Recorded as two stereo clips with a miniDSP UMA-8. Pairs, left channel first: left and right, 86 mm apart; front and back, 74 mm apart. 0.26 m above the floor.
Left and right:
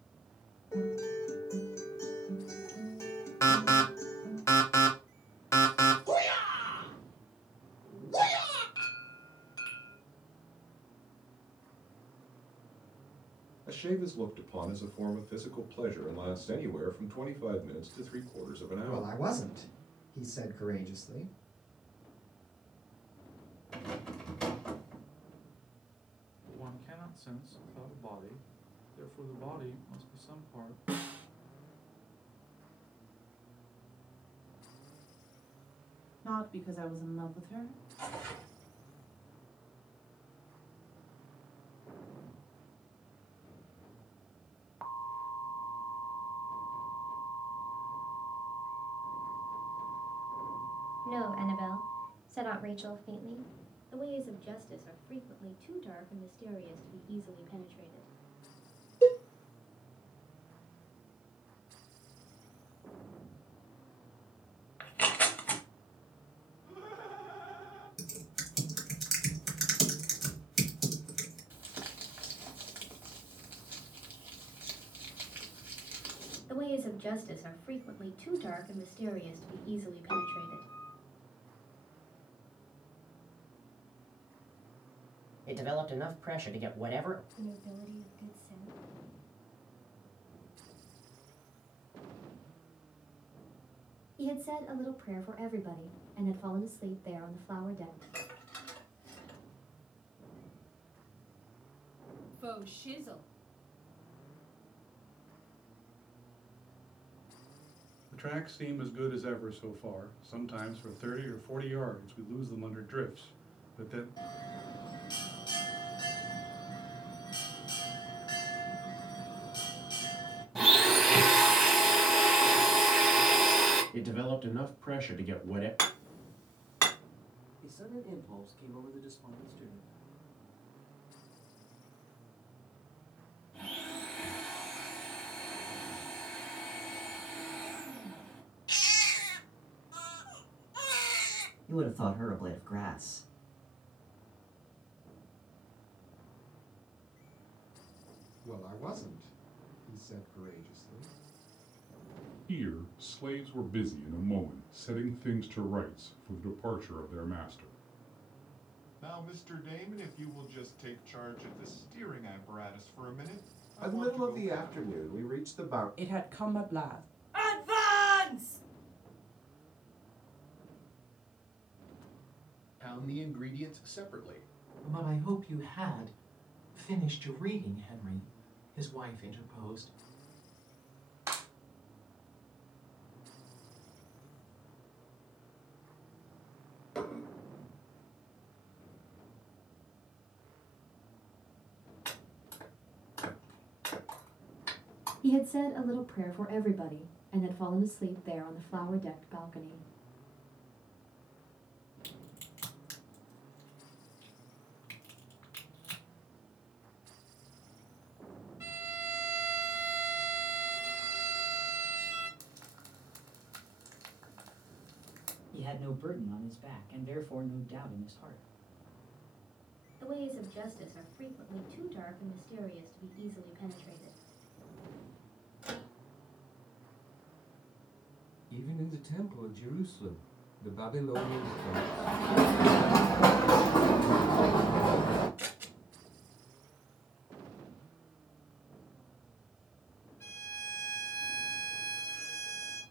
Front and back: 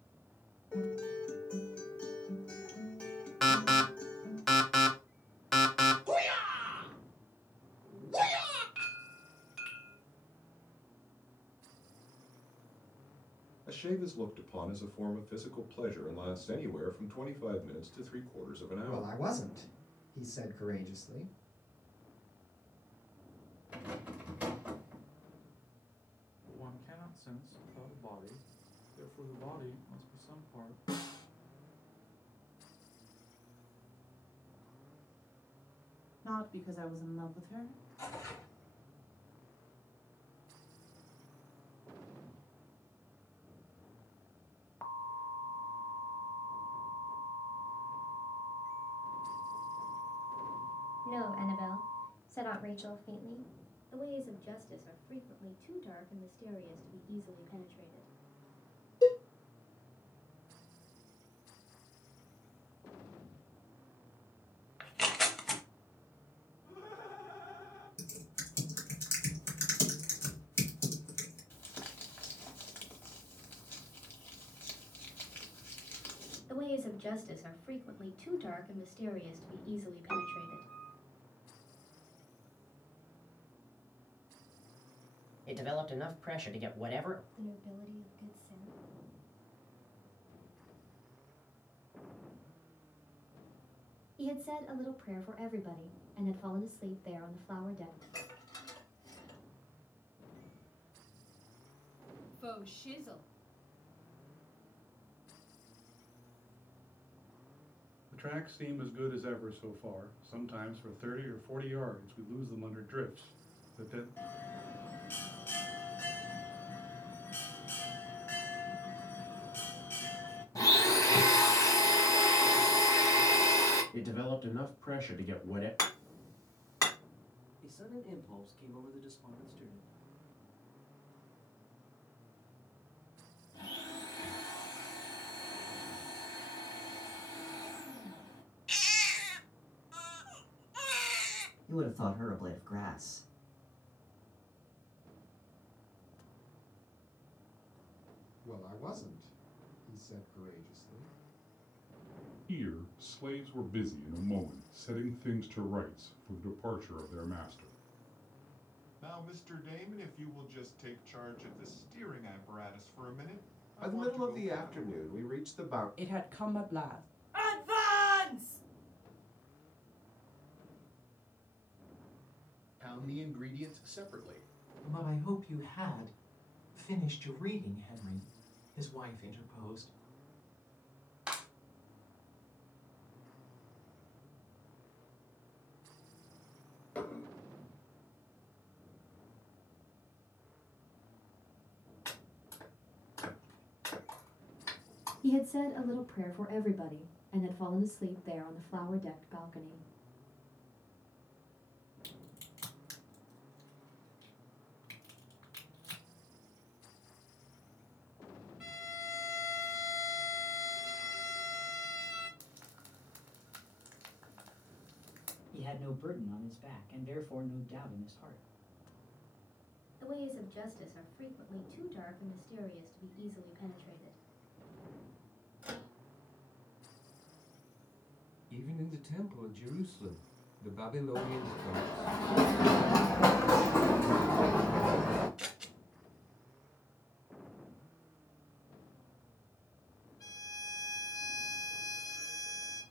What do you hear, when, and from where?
0.7 s a guitar: 65° left, 0.9 m
3.4 s an alarm: 90° left, 0.8 m
6.1 s a shout: 100° left, 2 m
8.8 s a clink: 100° left, 1.1 m
13.7 s a man speaking: 55° right, 1.3 m
18.9 s a man speaking: 30° left, 2 m
23.7 s a rattle: 160° left, 1.1 m
26.5 s a man speaking: 5° right, 1.2 m
30.9 s a snare drum: 20° right, 0.6 m
36.2 s a woman speaking: 15° left, 1.8 m
38.0 s tearing paper: 20° left, 2.5 m
44.8 s an alarm: 10° right, 0.7 m
51.0 s a woman speaking: 15° right, 1.1 m
53.9 s a woman speaking: 15° right, 1.6 m
59.0 s a cowbell: 25° left, 1.8 m
64.8 s tearing paper: 85° left, 0.6 m
66.7 s laughter: 15° right, 2 m
68.0 s typing on a keyboard: straight ahead, 1.1 m
71.5 s crumpling: 40° right, 1.0 m
76.5 s a woman speaking: 50° left, 1.4 m
80.1 s a piano: 85° left, 1.3 m
85.5 s a man speaking: 100° right, 1.2 m
87.3 s a woman speaking: 120° right, 1.6 m
94.2 s a woman speaking: 120° right, 1.2 m
98.0 s dishes clattering: 20° left, 2 m
102.3 s a woman speaking: 55° right, 1.0 m
108.1 s a man speaking: 175° right, 0.9 m
114.2 s a bell: 60° left, 0.5 m
120.5 s a blender: straight ahead, 0.8 m
123.9 s a man speaking: 10° left, 2 m
125.8 s hammering: 30° left, 2 m
127.6 s a man speaking: 80° right, 1.5 m
133.5 s a blender: 5° left, 1.9 m
138.7 s a baby crying: 85° left, 0.6 m
141.7 s a man speaking: 30° left, 2.5 m
148.4 s a man speaking: 20° left, 2.5 m
152.5 s a man speaking: 135° right, 1.3 m
159.0 s a man speaking: 40° left, 1.4 m
163.8 s a man speaking: 105° right, 1.3 m
166.0 s a woman speaking: 135° right, 1.0 m
167.3 s a shout: 170° right, 1.0 m
172.8 s a man speaking: 135° left, 0.9 m
174.8 s a woman speaking: 30° right, 1.9 m
181.3 s a clap: 115° right, 0.9 m
186.9 s dishes clattering: 15° left, 0.6 m
192.1 s chopping: 35° left, 2.5 m
195.2 s a woman speaking: 20° left, 1.6 m
202.0 s a crack: 35° left, 2.5 m
208.6 s a violin: 95° right, 1.2 m
212.4 s frying: 125° right, 1.0 m
215.5 s a man speaking: 50° right, 1.5 m
220.0 s a woman speaking: 20° right, 1.8 m
225.6 s a microwave: 150° right, 0.8 m
228.5 s a man speaking: 95° left, 1.9 m
231.2 s running footsteps: straight ahead, 1.7 m; by 235.3 s 80° left, 1.5 m
235.4 s scissors: 110° right, 0.6 m
240.2 s a violin: 30° left, 2 m